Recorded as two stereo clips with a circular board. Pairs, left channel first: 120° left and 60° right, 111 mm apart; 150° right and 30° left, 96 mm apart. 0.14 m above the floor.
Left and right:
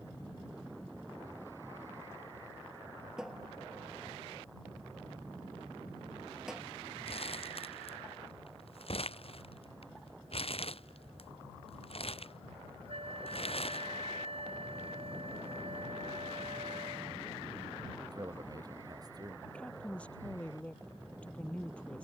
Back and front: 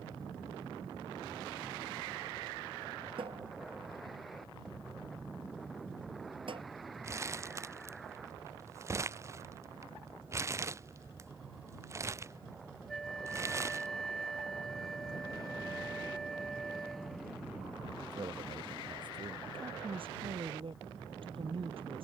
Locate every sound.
3.2 s a cupboard door: 25° left
7.0 s crumpling: 90° left
12.9 s a flute: 65° right
18.1 s a man speaking: 5° right
19.5 s a woman speaking: 40° left